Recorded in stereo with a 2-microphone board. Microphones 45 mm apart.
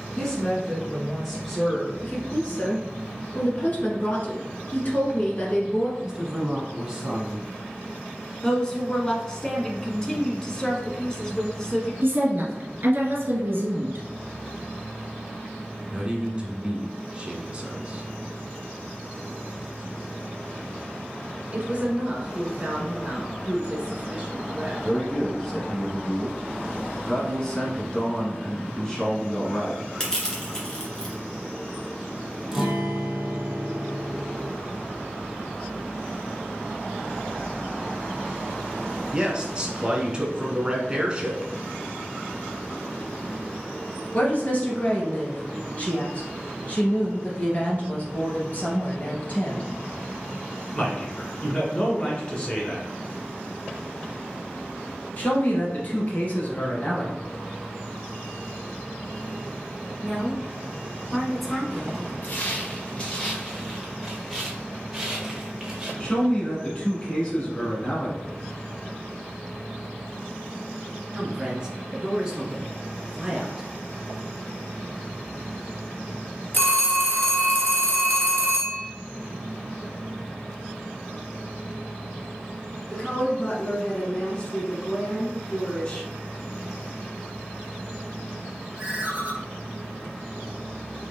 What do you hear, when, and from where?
0.2 s a woman speaking: 15° left (ahead or behind), 1.6 m; by 1.9 s centre (ahead or behind), 2.5 m
2.0 s a woman speaking: 40° left (ahead or behind), 1.7 m
6.0 s a man speaking: 15° right (ahead or behind), 1.3 m
8.4 s a woman speaking: 20° left (ahead or behind), 1.0 m
12.0 s a woman speaking: 50° right (ahead or behind), 1.6 m
15.9 s a man speaking: 20° right (ahead or behind), 1.1 m
21.5 s a woman speaking: 25° right (ahead or behind), 1.7 m
24.8 s a man speaking: 20° left (ahead or behind), 1.2 m
30.0 s crushing: 15° left (ahead or behind), 1.7 m
32.5 s a guitar: 5° right (ahead or behind), 1.4 m
39.1 s a man speaking: 25° right (ahead or behind), 1.2 m
44.1 s a woman speaking: 40° left (ahead or behind), 2 m
50.8 s a man speaking: 25° left (ahead or behind), 1.8 m
55.2 s a man speaking: 45° left (ahead or behind), 2.0 m
60.0 s a woman speaking: centre (ahead or behind), 1.2 m
62.2 s footsteps: 45° left (ahead or behind), 1.1 m; by 65.9 s 10° right (ahead or behind), 2.5 m
66.0 s a man speaking: 25° left (ahead or behind), 1.5 m
71.1 s a man speaking: 15° right (ahead or behind), 1.3 m
76.5 s a phone ringing: 55° left (ahead or behind), 1.5 m
82.9 s a woman speaking: 20° left (ahead or behind), 1.1 m
88.8 s a ringtone: 35° right (ahead or behind), 1.8 m